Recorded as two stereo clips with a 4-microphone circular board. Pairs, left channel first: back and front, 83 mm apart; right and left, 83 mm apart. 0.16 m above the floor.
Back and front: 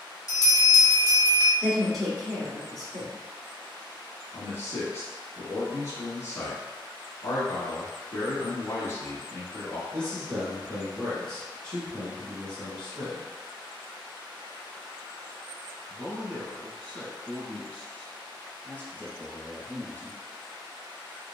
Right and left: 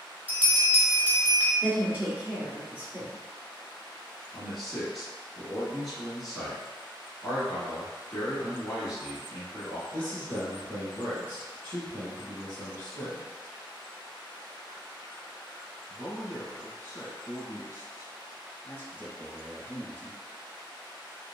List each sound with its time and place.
0.3 s a bell: 160° left, 0.9 m
1.6 s a woman speaking: 100° left, 1.1 m
4.3 s a man speaking: straight behind, 1.2 m
9.9 s a man speaking: 115° right, 1.1 m
15.9 s a man speaking: 115° right, 1.3 m
18.6 s a man speaking: 130° right, 1.1 m